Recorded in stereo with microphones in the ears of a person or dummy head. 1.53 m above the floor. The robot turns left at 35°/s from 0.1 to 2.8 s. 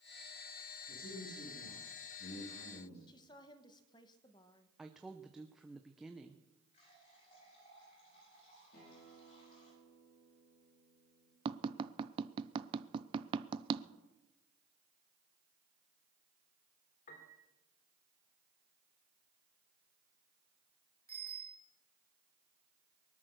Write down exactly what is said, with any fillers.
Did you saw him displace the bar? I told the Duke from the beginning.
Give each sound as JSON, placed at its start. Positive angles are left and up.
{"t": 0.9, "sound": "a man speaking", "azimuth_deg": 130, "distance_m": 8.5}
{"t": 3.1, "sound": "a woman speaking", "side_deg": 30, "distance_m": 1.5}
{"t": 4.8, "sound": "a woman speaking", "side_deg": 5, "distance_m": 0.8}
{"t": 6.7, "sound": "a running tap", "side_deg": 45, "distance_m": 9.5}
{"t": 8.7, "sound": "a guitar", "side_deg": 60, "distance_m": 9.5}
{"t": 11.4, "sound": "tapping", "side_deg": -20, "distance_m": 0.5}
{"t": 17.1, "sound": "a piano", "side_deg": 55, "distance_m": 1.9}
{"t": 21.1, "sound": "a bicycle bell", "side_deg": 10, "distance_m": 4.0}